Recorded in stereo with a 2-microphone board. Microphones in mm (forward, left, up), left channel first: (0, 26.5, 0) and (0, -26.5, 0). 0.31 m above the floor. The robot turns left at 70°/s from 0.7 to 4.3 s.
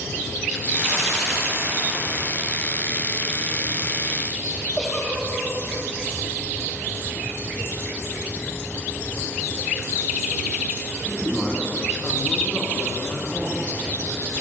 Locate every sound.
0.7 s frying: 30° left, 1.9 m; by 2.4 s 85° right, 1.9 m
4.8 s a giggle: 5° left (ahead or behind), 1.5 m
11.1 s a man speaking: centre (ahead or behind), 2.5 m